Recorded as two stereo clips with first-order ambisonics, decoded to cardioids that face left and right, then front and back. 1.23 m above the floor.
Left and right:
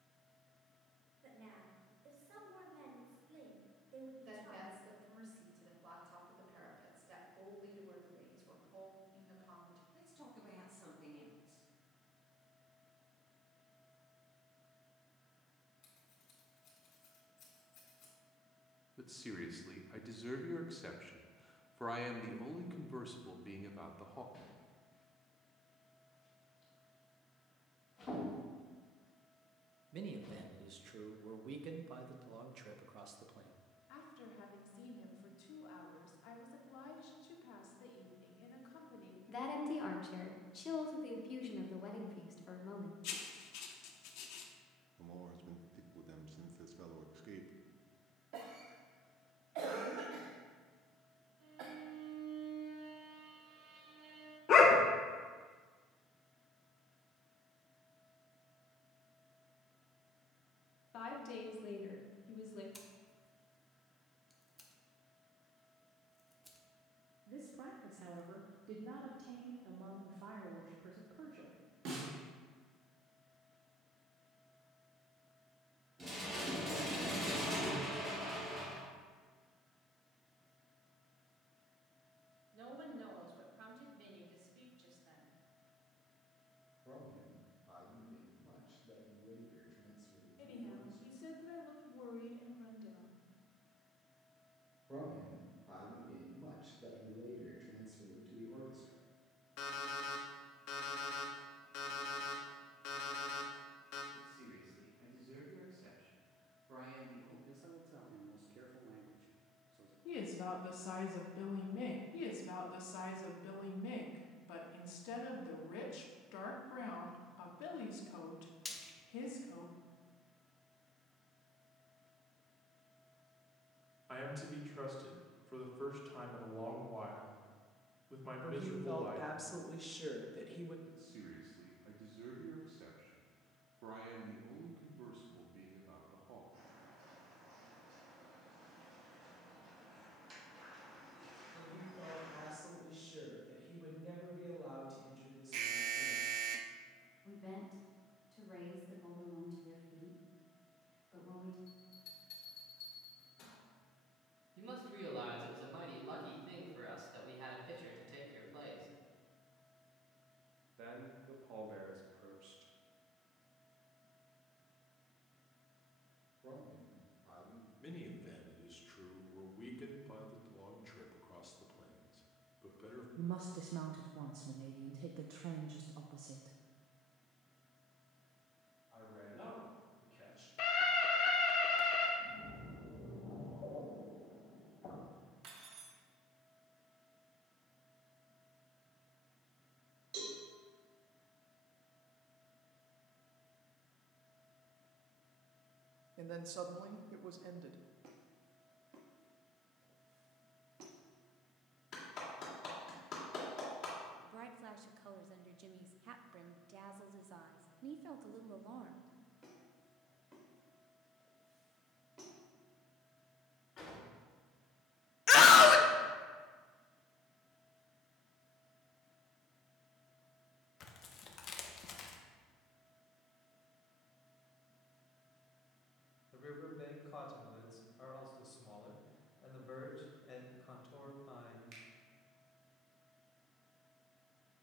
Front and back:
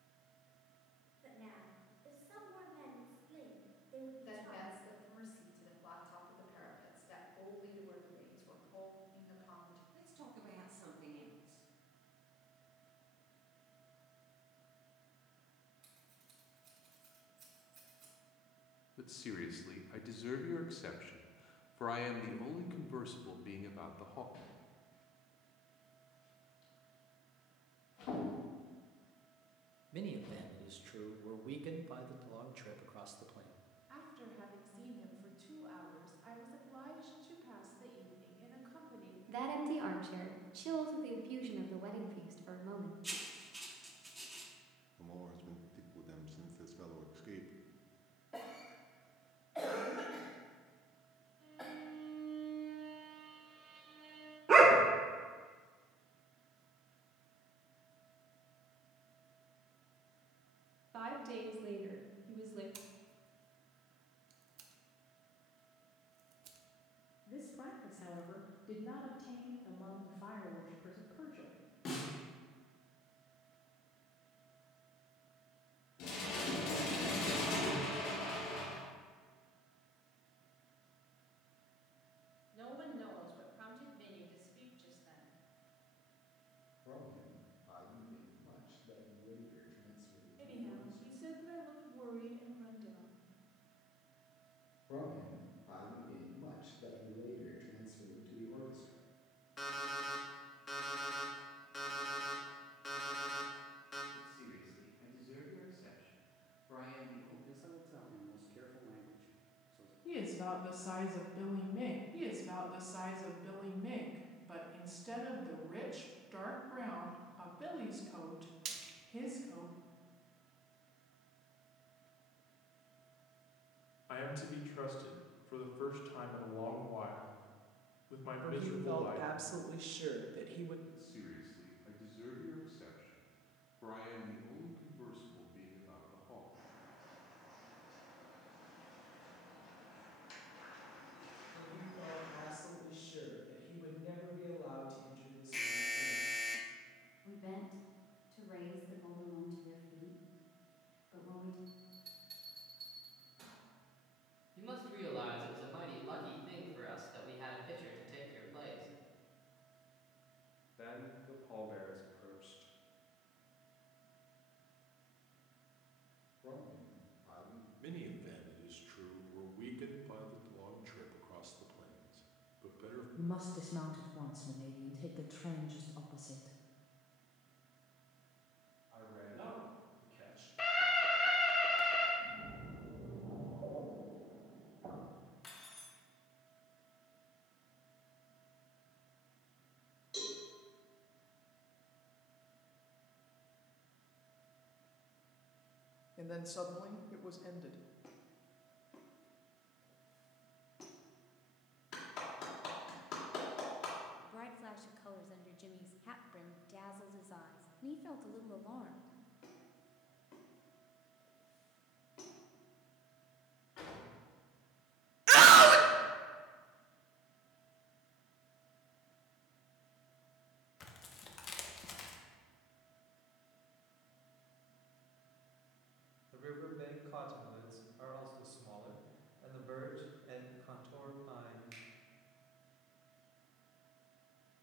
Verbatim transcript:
But now, if some more men exclaimed, they would be Then beds that from seats to the flat top of the parapet stepped boldly to where the ladies were calling the pond. Let's talk about something else. But seriously, I deserve your exception, for I am the only conversable being about the hall. Many of them, it is true, were weakened by the long trip across the plain. After having seen him for two hours, I was obliged to pass the evening in a company. That empty armchair chilled with the effusion of the wedding feast for a moment. The more has been thick with them since this fellow escaped. Five days later, he was late. This practice, however, did not obtain among the fire worshippers of Persia. No one knows what prompted Vinny to speak just then. From him, I knew much that he later transferred. Anyhow, he said that I looked worried and run down. From him, I knew much that he later transferred to the orchestra. Seriously, I deserve your exception, for I am the only. Yes, I will tell him most careful language. So he is about the size of Billy Mink. He is about the size of Billy Mink, but instead of the rich, dark brown of Billy's coat, his coat. I am to be trusted for the first time in a long while. With my miserable life. He felt absolutely sure that he would. Seriously, I deserve your exception, for I am the only conversable being about the hall. He felt absolutely sure that he would never be allowed to enter this room. We bent to raise the golden one to their feet, but when we. You must realize it was a mighty lucky thing for us that we had a pitcher to take your place. Then the pallbearers approached. From many of them, it is true, were weakened by the long trip across the plains, but better. You must dismount at once, my lady, and take the train just opposite. I ran up the catch. And then suddenly, it was ended. A bright flash of colors under Jimmy's hat brim dazzled his eyes, and he felt a little alarmed. Riverbank cottonwoods are also smaller, and the birch and contour pine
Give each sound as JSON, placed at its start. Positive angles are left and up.
{"t": 1.2, "sound": "a woman speaking", "azimuth_deg": -130, "distance_m": 2.0}
{"t": 4.2, "sound": "a woman speaking", "azimuth_deg": -35, "distance_m": 2.0}
{"t": 9.9, "sound": "a man speaking", "azimuth_deg": -165, "distance_m": 1.1}
{"t": 15.8, "sound": "scissors", "azimuth_deg": 130, "distance_m": 3.5}
{"t": 19.0, "sound": "a man speaking", "azimuth_deg": 5, "distance_m": 0.6}
{"t": 24.3, "sound": "a whoosh", "azimuth_deg": 20, "distance_m": 2.5}
{"t": 29.9, "sound": "a man speaking", "azimuth_deg": -140, "distance_m": 0.6}
{"t": 33.9, "sound": "a woman speaking", "azimuth_deg": 110, "distance_m": 1.4}
{"t": 39.3, "sound": "a woman speaking", "azimuth_deg": 150, "distance_m": 1.0}
{"t": 43.0, "sound": "writing", "azimuth_deg": 95, "distance_m": 0.8}
{"t": 45.0, "sound": "a man speaking", "azimuth_deg": -120, "distance_m": 0.6}
{"t": 48.3, "sound": "a cough", "azimuth_deg": -90, "distance_m": 0.8}
{"t": 51.4, "sound": "a violin", "azimuth_deg": -130, "distance_m": 1.0}
{"t": 54.5, "sound": "a dog barking", "azimuth_deg": 125, "distance_m": 0.7}
{"t": 60.9, "sound": "a woman speaking", "azimuth_deg": 135, "distance_m": 1.4}
{"t": 62.7, "sound": "scissors", "azimuth_deg": -175, "distance_m": 0.9}
{"t": 67.3, "sound": "a woman speaking", "azimuth_deg": -55, "distance_m": 0.9}
{"t": 71.8, "sound": "a snare drum", "azimuth_deg": -55, "distance_m": 2.5}
{"t": 76.0, "sound": "dishes clattering", "azimuth_deg": -20, "distance_m": 2.5}
{"t": 82.5, "sound": "a woman speaking", "azimuth_deg": -125, "distance_m": 1.8}
{"t": 86.8, "sound": "a man speaking", "azimuth_deg": 0, "distance_m": 1.9}
{"t": 90.4, "sound": "a woman speaking", "azimuth_deg": 125, "distance_m": 1.3}
{"t": 94.9, "sound": "a man speaking", "azimuth_deg": -10, "distance_m": 3.0}
{"t": 99.6, "sound": "an alarm clock", "azimuth_deg": 75, "distance_m": 1.1}
{"t": 104.1, "sound": "a man speaking", "azimuth_deg": -40, "distance_m": 2.5}
{"t": 107.5, "sound": "a man speaking", "azimuth_deg": -125, "distance_m": 0.8}
{"t": 110.0, "sound": "a woman speaking", "azimuth_deg": 50, "distance_m": 0.8}
{"t": 112.1, "sound": "a woman speaking", "azimuth_deg": 100, "distance_m": 1.3}
{"t": 118.7, "sound": "frying", "azimuth_deg": 165, "distance_m": 0.7}
{"t": 124.1, "sound": "a man speaking", "azimuth_deg": -5, "distance_m": 1.2}
{"t": 128.4, "sound": "a woman speaking", "azimuth_deg": -175, "distance_m": 0.9}
{"t": 130.8, "sound": "a man speaking", "azimuth_deg": -65, "distance_m": 0.8}
{"t": 136.5, "sound": "footsteps", "azimuth_deg": -85, "distance_m": 3.5}
{"t": 141.5, "sound": "a woman speaking", "azimuth_deg": -10, "distance_m": 2.5}
{"t": 145.5, "sound": "an alarm", "azimuth_deg": -75, "distance_m": 0.5}
{"t": 147.2, "sound": "a woman speaking", "azimuth_deg": 10, "distance_m": 2.0}
{"t": 151.7, "sound": "a bell", "azimuth_deg": 125, "distance_m": 2.5}
{"t": 154.6, "sound": "a man speaking", "azimuth_deg": -120, "distance_m": 2.5}
{"t": 160.8, "sound": "a man speaking", "azimuth_deg": -55, "distance_m": 0.9}
{"t": 166.4, "sound": "a man speaking", "azimuth_deg": -40, "distance_m": 2.5}
{"t": 167.8, "sound": "a man speaking", "azimuth_deg": 170, "distance_m": 1.0}
{"t": 173.2, "sound": "a woman speaking", "azimuth_deg": -70, "distance_m": 0.6}
{"t": 178.9, "sound": "a man speaking", "azimuth_deg": -175, "distance_m": 2.5}
{"t": 180.6, "sound": "a scream", "azimuth_deg": 70, "distance_m": 1.0}
{"t": 182.2, "sound": "a splash", "azimuth_deg": 135, "distance_m": 2.5}
{"t": 185.4, "sound": "cutlery clinking", "azimuth_deg": -65, "distance_m": 1.2}
{"t": 190.1, "sound": "a cowbell", "azimuth_deg": -90, "distance_m": 2.5}
{"t": 196.2, "sound": "a woman speaking", "azimuth_deg": -75, "distance_m": 0.7}
{"t": 198.0, "sound": "a squeak", "azimuth_deg": -65, "distance_m": 1.3}
{"t": 201.9, "sound": "a clap", "azimuth_deg": 35, "distance_m": 2.5}
{"t": 204.2, "sound": "a woman speaking", "azimuth_deg": -65, "distance_m": 0.6}
{"t": 209.4, "sound": "a squeak", "azimuth_deg": -20, "distance_m": 1.8}
{"t": 213.8, "sound": "a drawer", "azimuth_deg": 30, "distance_m": 2.5}
{"t": 215.3, "sound": "a scream", "azimuth_deg": 145, "distance_m": 0.6}
{"t": 220.8, "sound": "tearing paper", "azimuth_deg": 50, "distance_m": 0.7}
{"t": 226.3, "sound": "a man speaking", "azimuth_deg": 155, "distance_m": 1.5}
{"t": 231.7, "sound": "a finger snap", "azimuth_deg": -135, "distance_m": 1.6}